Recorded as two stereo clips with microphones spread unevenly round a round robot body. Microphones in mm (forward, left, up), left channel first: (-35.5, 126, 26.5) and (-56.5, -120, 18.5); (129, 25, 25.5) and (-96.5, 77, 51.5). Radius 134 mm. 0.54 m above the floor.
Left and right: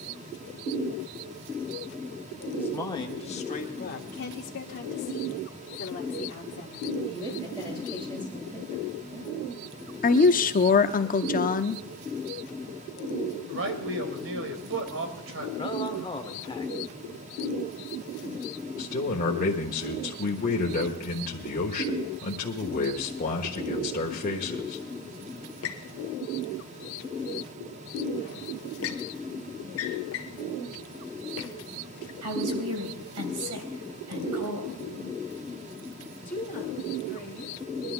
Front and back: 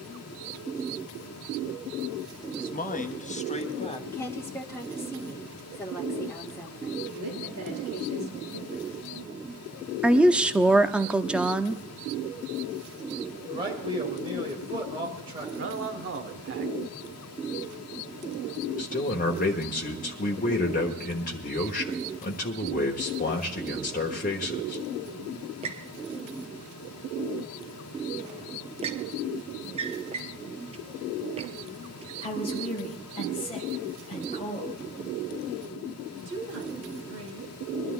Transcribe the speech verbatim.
His mind straight back. Can't he spare time to see? Said Alexei Alexander. Are you sure, Uncle John? Right wheel was nearly a foot off the track. Run along home, Jack. Still in our bathing suits, we waded out into the ocean until the waves splashed against our faces. I was weary and sick and cold. Do not be afraid.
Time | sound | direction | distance
2.6 | a man speaking | straight ahead | 1.4 m
4.1 | a woman speaking | 60° left | 1.5 m
7.1 | a woman speaking | 165° right | 10 m
10.0 | a woman speaking | 75° left | 0.9 m
13.5 | a man speaking | 120° right | 2.5 m
15.6 | a man speaking | 155° left | 1.8 m
18.8 | a man speaking | 30° left | 1.3 m
25.6 | a squeak | 105° left | 1.3 m
32.2 | a woman speaking | 80° right | 3.5 m
36.1 | a woman speaking | 165° left | 3 m